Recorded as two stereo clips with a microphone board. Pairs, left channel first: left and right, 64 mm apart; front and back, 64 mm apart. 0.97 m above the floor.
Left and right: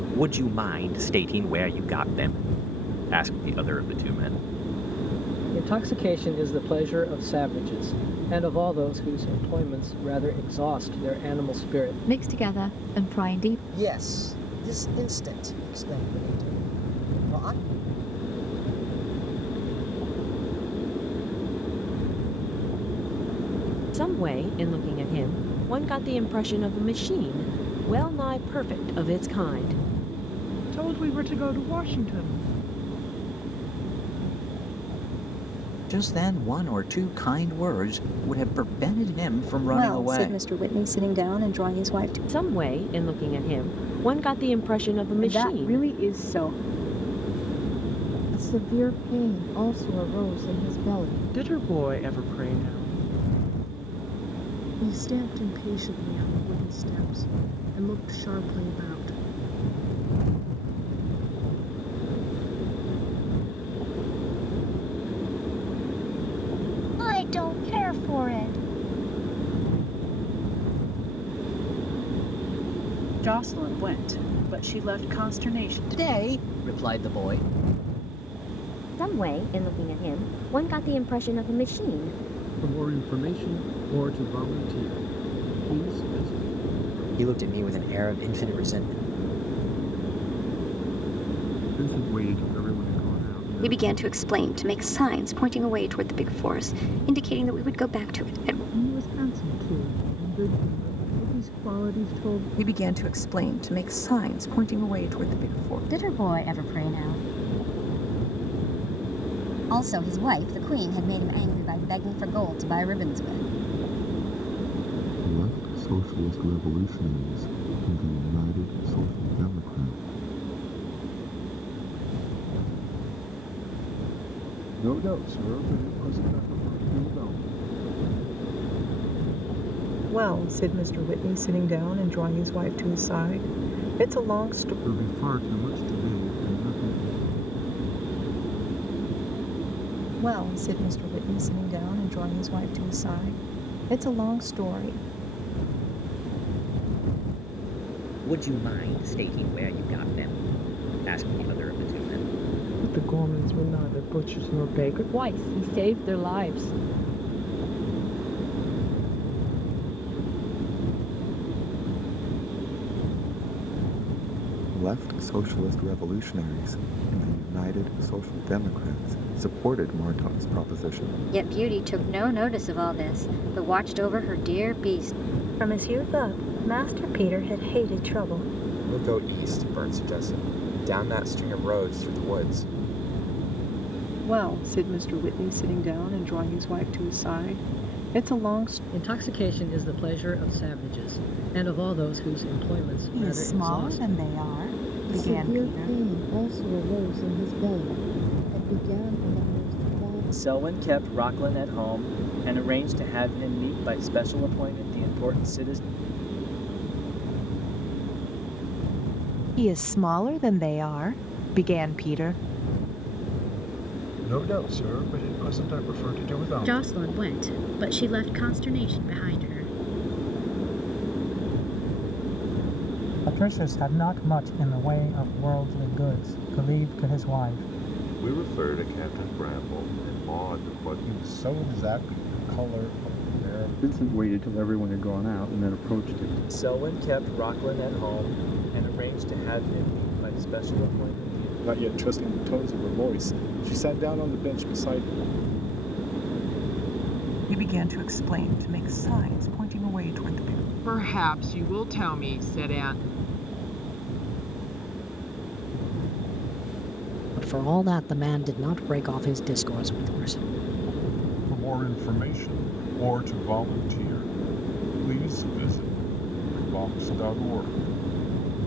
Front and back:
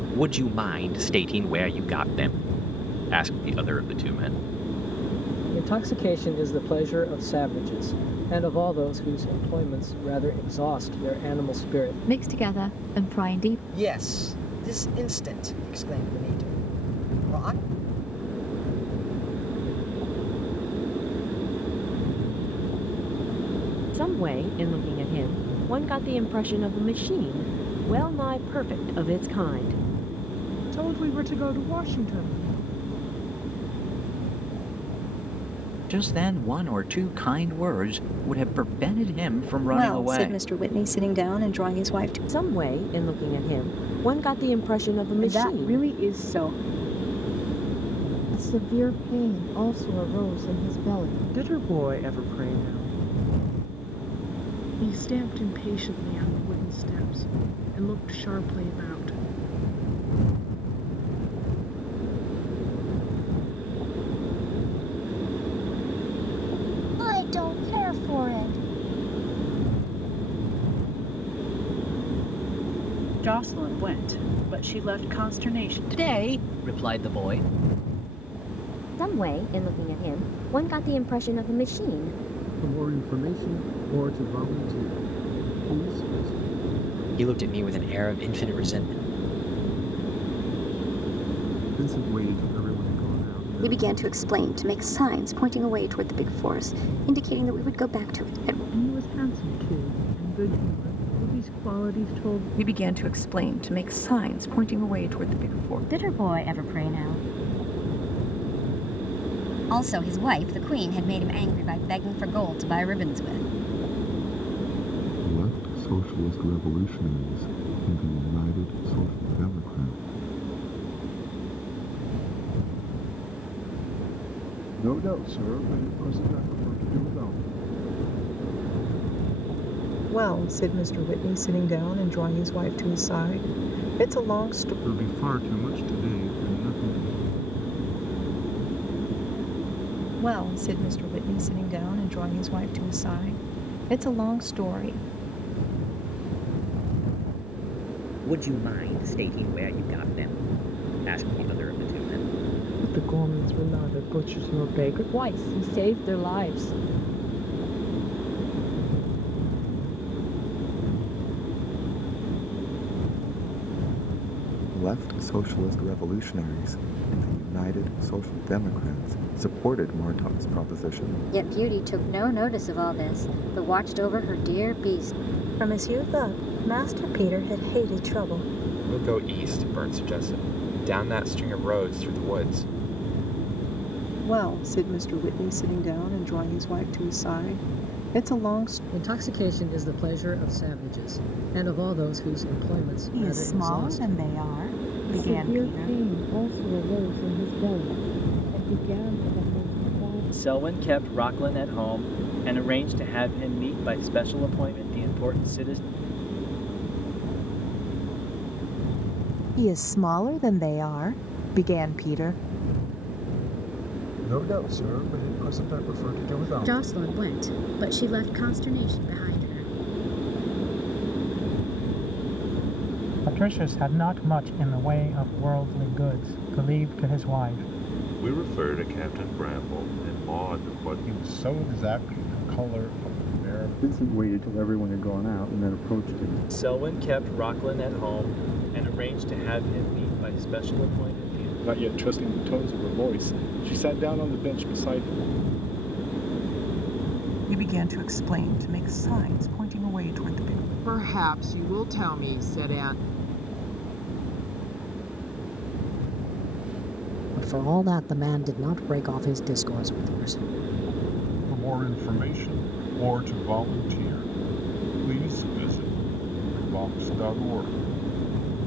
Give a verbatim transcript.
Would you mind stating where you got them? Asked the other of the two men. Intoxication is the pleasure of savages, and of all those whose employments rather exhaust their animal spirit. Mix together and fry in deep. Yes, this instant, exclaimed Benito. What? Some way, in looking at him, one got the impression of a machine, well nigh perfect of its kind. Told we were to go to Washington. Just then, one or two kind words would have prevented him from running well, away. Well, said Mister Whitney, sitting down and drawing his wife to... Some way, in looking at him, one got the impression of a machine. And that really is so. A severe pain also arose in his belly. Did her boy ever pray now? He stamped impatiently on the wooden steps and looked sharply about. I don't care for it. Jocelyn went, but she left consternation. Today, replied the boy. Some way, in looking at him, one got the impression of a machine. For more information or to volunteer. Please. He looked at me with an air of infinite resentment. This is wage for everyone to go out. He began to explain, to make signs pointing away toward the big forest, indicating that we would go back to it. And he was handsome too, and good humor. All these qualities told. He began to explain, to make signs pointing away toward the big forest. Did her boy ever pray now? Also, his wife, the queen, had made him angry by begging for gold to buy ribbons with. Left socialist revolutionaries and the United Social Democrats. No doubt, sir, but at present I prefer to do without it. Well, said Mister Whitney, sitting down and drawing his wife to his side, it's a long story. There'll be far too much today and nothing. Well, said Mister Whitney, sitting down and drawing his wife to his side, it's a long story. Would you mind stating where you got them? Asked the other of the two men. But the Gormans were neither butchers nor bakers. Twice he saved their lives. Left socialist revolutionaries and the United Social Democrats supported Martok's proposition. Yet Beauty took no notice of all this, but watched over her dear beast. From his youth up, Master Peter had hated trouble. We'll go east, Bert suggested, down that string of roads through the woods. Well, said Mister Whitney, sitting down and drawing his wife to his side, it's a long story. Intoxication is the pleasure of savages, and of all those whose employments he is smaller exhaust. Than they are, began Peter. Severe pain also arose in his belly, and began in the most bad. Selwyn kept Rockland at home, and arranged to have him meet by special appointment the important citizen. He is smaller than they are, began Peter. No doubt, sir, but at present I prefer to do without. Jocelyn went, but she left consternation behind her. Patricius had not much in the way of worldly goods to leave to his wife. We refer to Captain Bramble and Maud the what he was so exactly the color of the mare. Vincent waited till everyone had gone out and then approached him. Selwyn kept Rockland at home and arranged to have him meet by special appointment. Not yet trusting the tones of her voice, she sat down on the bench beside him. He began to explain, to make signs pointing away toward the big. Perhaps you will tell me, said Aunt. But for all that, the man did not break off his discourse with hers. For more information or to volunteer, please visit vox dot org.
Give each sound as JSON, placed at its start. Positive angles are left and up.
{"t": 0.1, "sound": "a man speaking", "azimuth_deg": -110}
{"t": 5.5, "sound": "a man speaking", "azimuth_deg": -30}
{"t": 12.1, "sound": "a woman speaking", "azimuth_deg": 45}
{"t": 13.7, "sound": "a man speaking", "azimuth_deg": -100}
{"t": 23.9, "sound": "a woman speaking", "azimuth_deg": -170}
{"t": 30.7, "sound": "a woman speaking", "azimuth_deg": -155}
{"t": 35.9, "sound": "a man speaking", "azimuth_deg": 110}
{"t": 39.7, "sound": "a woman speaking", "azimuth_deg": -90}
{"t": 42.3, "sound": "a woman speaking", "azimuth_deg": 20}
{"t": 45.2, "sound": "a woman speaking", "azimuth_deg": 140}
{"t": 48.3, "sound": "a woman speaking", "azimuth_deg": 45}
{"t": 51.3, "sound": "a woman speaking", "azimuth_deg": 170}
{"t": 54.8, "sound": "a woman speaking", "azimuth_deg": -70}
{"t": 67.0, "sound": "a woman speaking", "azimuth_deg": 165}
{"t": 73.2, "sound": "a woman speaking", "azimuth_deg": -130}
{"t": 75.9, "sound": "a man speaking", "azimuth_deg": 70}
{"t": 79.0, "sound": "a woman speaking", "azimuth_deg": 40}
{"t": 82.6, "sound": "a man speaking", "azimuth_deg": -175}
{"t": 87.2, "sound": "a man speaking", "azimuth_deg": -95}
{"t": 91.8, "sound": "a man speaking", "azimuth_deg": 155}
{"t": 93.6, "sound": "a woman speaking", "azimuth_deg": -175}
{"t": 98.7, "sound": "a woman speaking", "azimuth_deg": -75}
{"t": 102.6, "sound": "a woman speaking", "azimuth_deg": 60}
{"t": 105.9, "sound": "a woman speaking", "azimuth_deg": 125}
{"t": 109.7, "sound": "a woman speaking", "azimuth_deg": -100}
{"t": 115.2, "sound": "a man speaking", "azimuth_deg": -70}
{"t": 124.8, "sound": "a man speaking", "azimuth_deg": -115}
{"t": 130.1, "sound": "a woman speaking", "azimuth_deg": -40}
{"t": 134.8, "sound": "a man speaking", "azimuth_deg": -100}
{"t": 140.2, "sound": "a woman speaking", "azimuth_deg": -105}
{"t": 148.2, "sound": "a man speaking", "azimuth_deg": 135}
{"t": 152.8, "sound": "a woman speaking", "azimuth_deg": 135}
{"t": 155.1, "sound": "a woman speaking", "azimuth_deg": -30}
{"t": 164.7, "sound": "a man speaking", "azimuth_deg": -45}
{"t": 171.3, "sound": "a woman speaking", "azimuth_deg": -10}
{"t": 175.6, "sound": "a woman speaking", "azimuth_deg": -150}
{"t": 178.9, "sound": "a man speaking", "azimuth_deg": -105}
{"t": 184.2, "sound": "a woman speaking", "azimuth_deg": -25}
{"t": 188.9, "sound": "a man speaking", "azimuth_deg": 160}
{"t": 193.1, "sound": "a woman speaking", "azimuth_deg": -135}
{"t": 195.1, "sound": "a woman speaking", "azimuth_deg": -125}
{"t": 200.3, "sound": "a man speaking", "azimuth_deg": -65}
{"t": 209.6, "sound": "a woman speaking", "azimuth_deg": 15}
{"t": 214.2, "sound": "a man speaking", "azimuth_deg": 170}
{"t": 216.7, "sound": "a woman speaking", "azimuth_deg": -165}
{"t": 223.3, "sound": "a man speaking", "azimuth_deg": 110}
{"t": 228.2, "sound": "a man speaking", "azimuth_deg": 85}
{"t": 231.1, "sound": "a man speaking", "azimuth_deg": -105}
{"t": 233.8, "sound": "a man speaking", "azimuth_deg": 10}
{"t": 236.5, "sound": "a man speaking", "azimuth_deg": 75}
{"t": 241.6, "sound": "a man speaking", "azimuth_deg": -120}
{"t": 247.5, "sound": "a woman speaking", "azimuth_deg": -140}
{"t": 250.8, "sound": "a woman speaking", "azimuth_deg": 165}
{"t": 257.4, "sound": "a man speaking", "azimuth_deg": 175}
{"t": 261.5, "sound": "a man speaking", "azimuth_deg": 130}